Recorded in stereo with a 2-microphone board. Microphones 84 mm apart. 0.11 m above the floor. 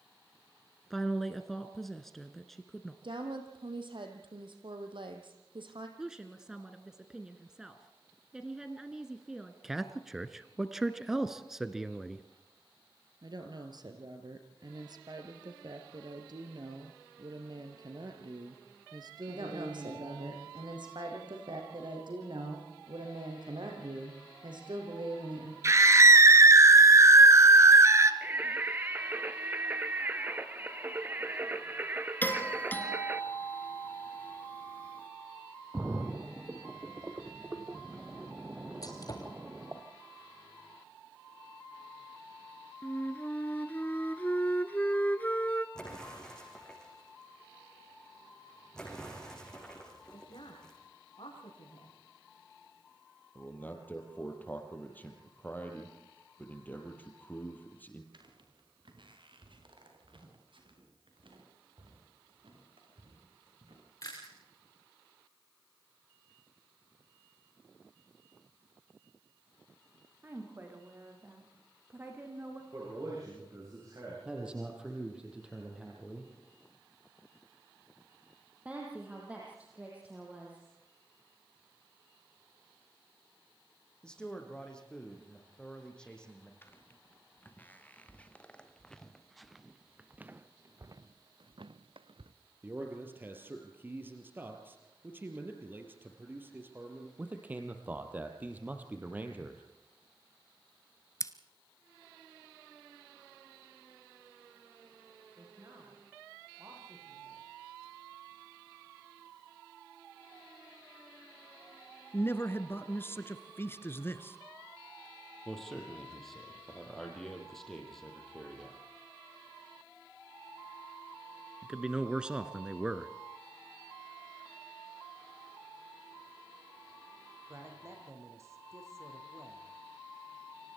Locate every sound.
0.9 s a woman speaking: centre (ahead or behind), 1.2 m
3.0 s a woman speaking: 70° right (ahead or behind), 3.5 m
6.0 s a woman speaking: 10° right (ahead or behind), 1.3 m
9.6 s a man speaking: 5° right (ahead or behind), 1.1 m
13.2 s a woman speaking: 50° right (ahead or behind), 2.5 m
19.3 s a woman speaking: 60° right (ahead or behind), 6.5 m
25.6 s a scream: 35° right (ahead or behind), 1.6 m
28.2 s singing: 25° right (ahead or behind), 1.0 m
32.2 s a doorbell: 20° left (ahead or behind), 2 m
35.7 s a splash: 20° right (ahead or behind), 2.5 m
38.8 s a gunshot: 45° left (ahead or behind), 1.9 m
42.8 s a flute: 20° left (ahead or behind), 0.8 m
45.8 s an explosion: 10° left (ahead or behind), 6 m
50.1 s a woman speaking: 80° left, 7.5 m
53.4 s a man speaking: 20° left (ahead or behind), 3.5 m
58.1 s footsteps: 60° right (ahead or behind), 5 m; by 63.8 s 75° right (ahead or behind), 7.5 m
64.0 s chewing: 40° left (ahead or behind), 7 m
70.2 s a woman speaking: 25° right (ahead or behind), 6 m
72.7 s a man speaking: 40° right (ahead or behind), 9.5 m
74.2 s a man speaking: 10° right (ahead or behind), 4 m
78.7 s a woman speaking: 15° right (ahead or behind), 4.5 m
84.0 s a man speaking: 10° left (ahead or behind), 4.5 m
86.6 s footsteps: 25° left (ahead or behind), 3 m; by 92.3 s 85° right, 1.2 m
92.6 s a man speaking: 25° right (ahead or behind), 3 m
97.2 s a man speaking: 20° right (ahead or behind), 2.5 m
101.2 s scissors: 40° left (ahead or behind), 1.1 m
105.4 s a woman speaking: 35° right (ahead or behind), 9 m
112.1 s a man speaking: 25° left (ahead or behind), 1.3 m
115.5 s a man speaking: 5° left (ahead or behind), 4 m
121.6 s a man speaking: 10° right (ahead or behind), 1.1 m
127.5 s a man speaking: 35° right (ahead or behind), 5.5 m